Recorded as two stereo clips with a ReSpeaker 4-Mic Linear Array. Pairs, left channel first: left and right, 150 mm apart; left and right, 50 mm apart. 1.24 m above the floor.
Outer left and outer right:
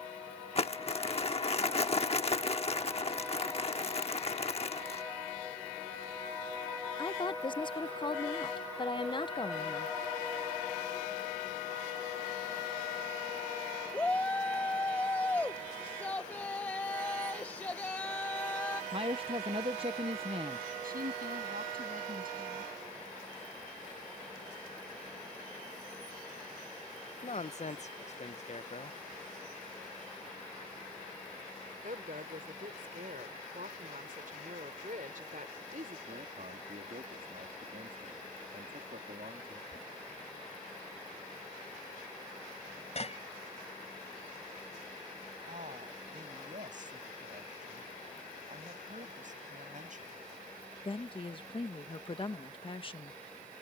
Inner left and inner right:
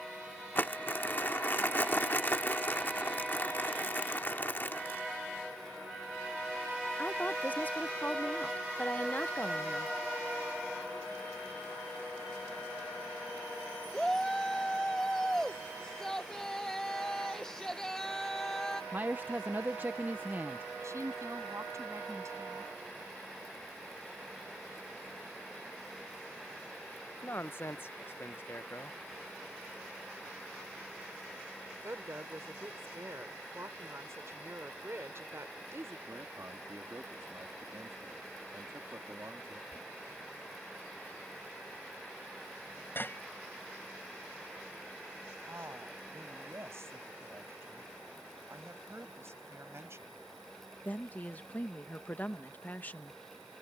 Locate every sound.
0.6 s crumpling: 45° left (ahead or behind)
7.0 s a woman speaking: 35° left (ahead or behind)
13.9 s a shout: 10° left (ahead or behind)
18.9 s a man speaking: 40° right (ahead or behind)
20.8 s a woman speaking: 80° right
27.2 s a man speaking: 50° left (ahead or behind)
31.8 s a woman speaking: 65° right (ahead or behind)
36.1 s a man speaking: 70° right (ahead or behind)
39.7 s knocking: 45° left (ahead or behind)
45.5 s a woman speaking: 60° right (ahead or behind)
50.9 s a woman speaking: 35° left (ahead or behind)